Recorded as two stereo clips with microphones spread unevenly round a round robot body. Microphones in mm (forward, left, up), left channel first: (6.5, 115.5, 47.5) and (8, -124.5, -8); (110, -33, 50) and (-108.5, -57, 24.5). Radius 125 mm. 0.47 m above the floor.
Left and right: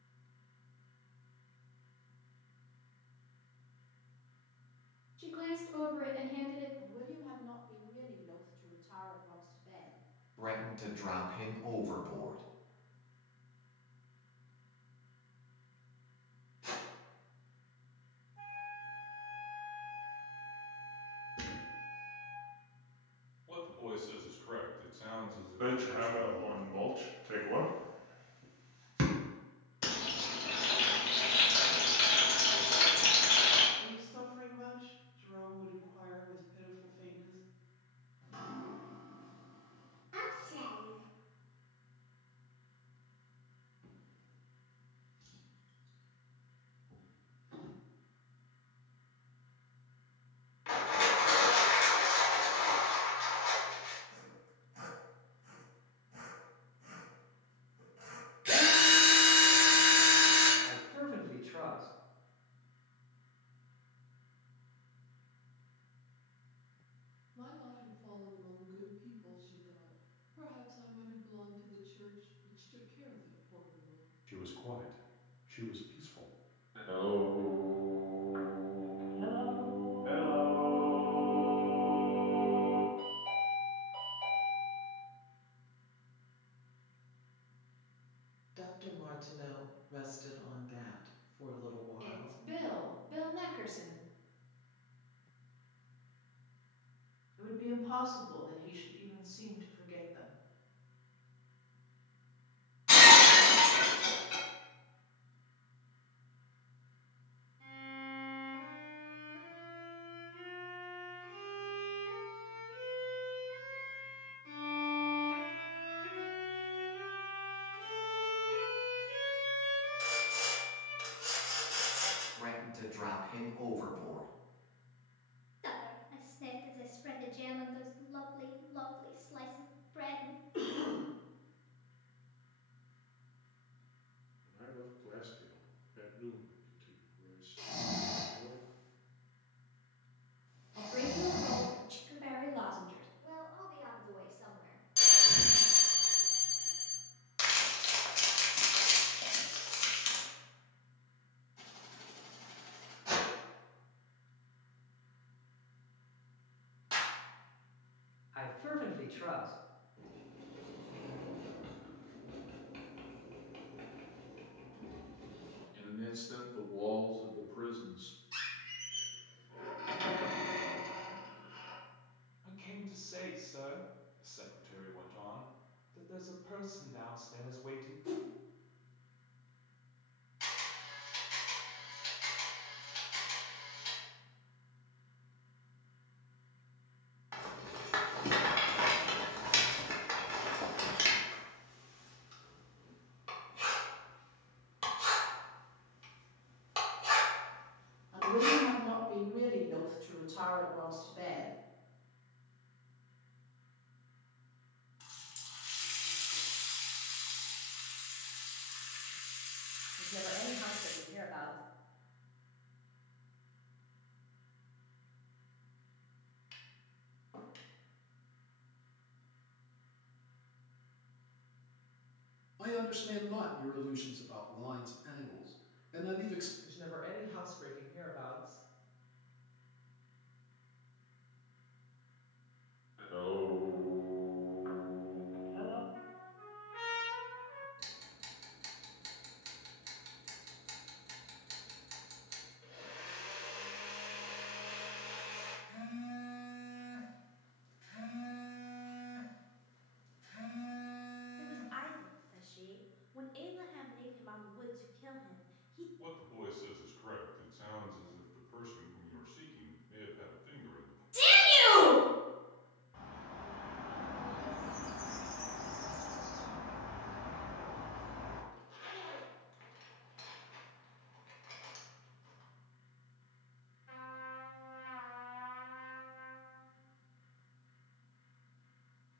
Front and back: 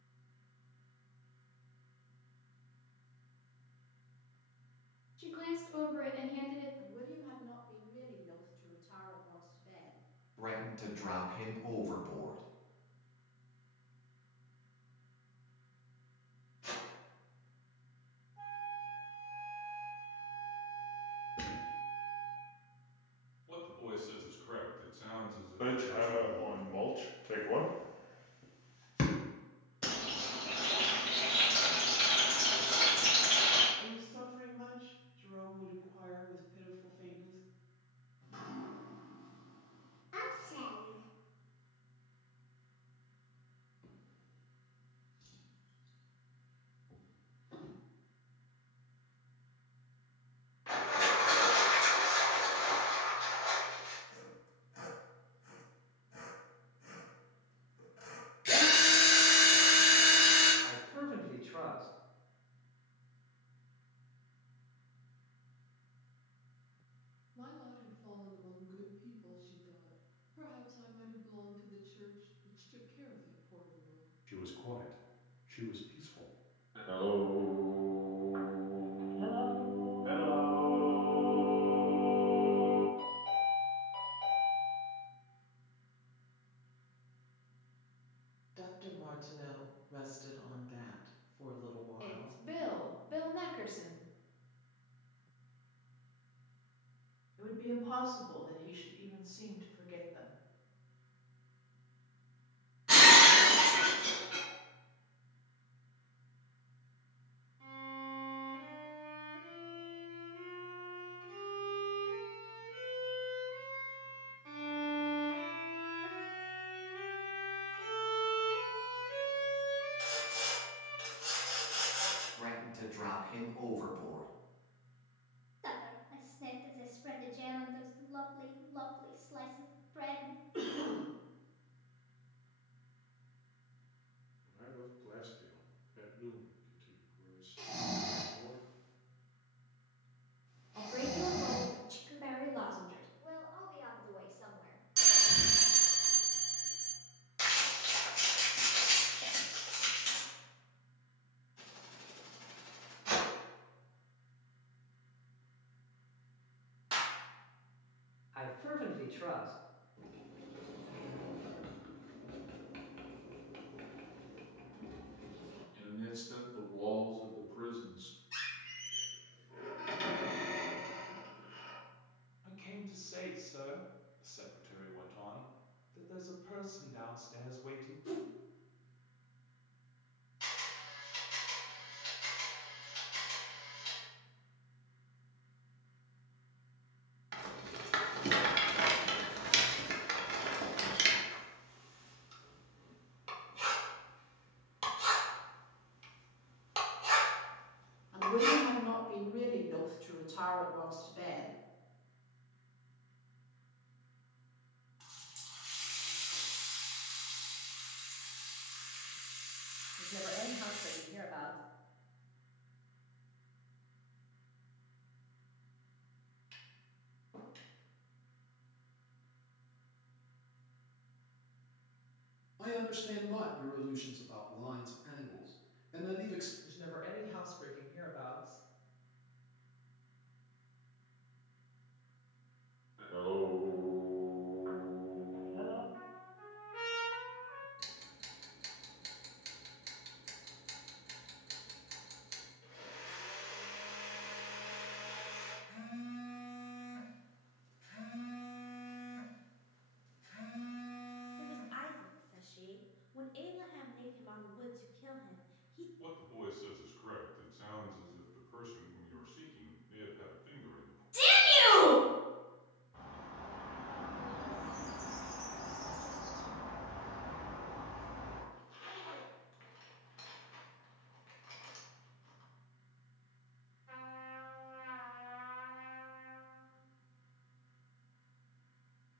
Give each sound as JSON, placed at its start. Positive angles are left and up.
{"t": 5.2, "sound": "a woman speaking", "azimuth_deg": -5, "distance_m": 0.8}
{"t": 6.8, "sound": "a woman speaking", "azimuth_deg": -15, "distance_m": 1.0}
{"t": 10.4, "sound": "a man speaking", "azimuth_deg": 15, "distance_m": 0.8}
{"t": 16.6, "sound": "a whoosh", "azimuth_deg": 40, "distance_m": 2.0}
{"t": 18.4, "sound": "a flute", "azimuth_deg": 155, "distance_m": 0.7}
{"t": 21.4, "sound": "a thud", "azimuth_deg": -80, "distance_m": 0.6}
{"t": 23.5, "sound": "a man speaking", "azimuth_deg": 20, "distance_m": 1.9}
{"t": 25.6, "sound": "hammering", "azimuth_deg": -50, "distance_m": 0.7}
{"t": 29.8, "sound": "frying", "azimuth_deg": 95, "distance_m": 1.3}
{"t": 33.8, "sound": "a woman speaking", "azimuth_deg": -175, "distance_m": 1.1}
{"t": 38.2, "sound": "dripping", "azimuth_deg": 30, "distance_m": 1.2}
{"t": 40.1, "sound": "a child speaking", "azimuth_deg": -40, "distance_m": 0.7}
{"t": 43.8, "sound": "a drawer", "azimuth_deg": -65, "distance_m": 0.9}
{"t": 50.7, "sound": "crushing", "azimuth_deg": 85, "distance_m": 1.0}
{"t": 54.1, "sound": "sawing", "azimuth_deg": -25, "distance_m": 0.9}
{"t": 58.5, "sound": "a drill", "azimuth_deg": -25, "distance_m": 0.8}
{"t": 60.6, "sound": "a man speaking", "azimuth_deg": -110, "distance_m": 1.2}
{"t": 67.3, "sound": "a woman speaking", "azimuth_deg": -70, "distance_m": 1.0}
{"t": 74.3, "sound": "a man speaking", "azimuth_deg": 15, "distance_m": 0.8}
{"t": 76.8, "sound": "singing", "azimuth_deg": -120, "distance_m": 0.7}
{"t": 83.0, "sound": "a chime", "azimuth_deg": -55, "distance_m": 1.8}
{"t": 88.6, "sound": "a woman speaking", "azimuth_deg": 85, "distance_m": 0.7}
{"t": 92.0, "sound": "a woman speaking", "azimuth_deg": -80, "distance_m": 0.9}
{"t": 97.4, "sound": "a woman speaking", "azimuth_deg": 60, "distance_m": 1.2}
{"t": 102.9, "sound": "breaking glass", "azimuth_deg": 95, "distance_m": 0.7}
{"t": 107.6, "sound": "a violin", "azimuth_deg": -125, "distance_m": 1.0}
{"t": 114.5, "sound": "a violin", "azimuth_deg": -115, "distance_m": 1.3}
{"t": 120.0, "sound": "sawing", "azimuth_deg": 5, "distance_m": 1.8}
{"t": 122.3, "sound": "a man speaking", "azimuth_deg": -50, "distance_m": 1.6}
{"t": 125.6, "sound": "a woman speaking", "azimuth_deg": 130, "distance_m": 0.8}
{"t": 130.5, "sound": "a cough", "azimuth_deg": 165, "distance_m": 1.1}
{"t": 134.4, "sound": "a man speaking", "azimuth_deg": 45, "distance_m": 1.6}
{"t": 137.6, "sound": "snoring", "azimuth_deg": 105, "distance_m": 0.9}
{"t": 140.8, "sound": "a woman speaking", "azimuth_deg": -110, "distance_m": 1.2}
{"t": 143.2, "sound": "a woman speaking", "azimuth_deg": -55, "distance_m": 1.4}
{"t": 145.0, "sound": "a bell", "azimuth_deg": 160, "distance_m": 0.5}
{"t": 147.4, "sound": "crumpling", "azimuth_deg": 70, "distance_m": 0.8}
{"t": 151.6, "sound": "typing on a keyboard", "azimuth_deg": 20, "distance_m": 2.0}
{"t": 153.1, "sound": "a whoosh", "azimuth_deg": -170, "distance_m": 0.6}
{"t": 156.9, "sound": "a clap", "azimuth_deg": -130, "distance_m": 1.0}
{"t": 158.3, "sound": "a man speaking", "azimuth_deg": 110, "distance_m": 1.0}
{"t": 160.0, "sound": "a sliding door", "azimuth_deg": -145, "distance_m": 0.7}
{"t": 165.7, "sound": "a man speaking", "azimuth_deg": 40, "distance_m": 1.9}
{"t": 168.3, "sound": "a squeak", "azimuth_deg": -25, "distance_m": 1.7}
{"t": 172.4, "sound": "a man speaking", "azimuth_deg": 5, "distance_m": 0.8}
{"t": 178.0, "sound": "a whoosh", "azimuth_deg": -10, "distance_m": 1.2}
{"t": 180.4, "sound": "a camera shutter", "azimuth_deg": 80, "distance_m": 1.5}
{"t": 187.3, "sound": "a rattle", "azimuth_deg": -155, "distance_m": 0.5}
{"t": 191.3, "sound": "writing", "azimuth_deg": -130, "distance_m": 1.1}
{"t": 198.1, "sound": "a woman speaking", "azimuth_deg": 10, "distance_m": 1.8}
{"t": 205.0, "sound": "a running tap", "azimuth_deg": 110, "distance_m": 0.5}
{"t": 210.0, "sound": "a woman speaking", "azimuth_deg": -115, "distance_m": 0.7}
{"t": 216.5, "sound": "tapping", "azimuth_deg": 115, "distance_m": 0.9}
{"t": 222.6, "sound": "a man speaking", "azimuth_deg": 75, "distance_m": 0.9}
{"t": 226.6, "sound": "a woman speaking", "azimuth_deg": -10, "distance_m": 0.7}
{"t": 233.0, "sound": "singing", "azimuth_deg": 125, "distance_m": 0.8}
{"t": 235.9, "sound": "a trumpet", "azimuth_deg": -95, "distance_m": 1.1}
{"t": 237.8, "sound": "ticking", "azimuth_deg": -125, "distance_m": 0.6}
{"t": 242.6, "sound": "a blender", "azimuth_deg": -10, "distance_m": 1.6}
{"t": 245.7, "sound": "a phone buzzing", "azimuth_deg": 55, "distance_m": 1.1}
{"t": 251.4, "sound": "a woman speaking", "azimuth_deg": -30, "distance_m": 0.7}
{"t": 256.0, "sound": "a man speaking", "azimuth_deg": 10, "distance_m": 1.4}
{"t": 261.1, "sound": "a shout", "azimuth_deg": 20, "distance_m": 1.6}
{"t": 262.9, "sound": "a bird", "azimuth_deg": 95, "distance_m": 1.1}
{"t": 268.5, "sound": "a zipper", "azimuth_deg": 40, "distance_m": 0.9}
{"t": 273.9, "sound": "a trumpet", "azimuth_deg": 125, "distance_m": 1.2}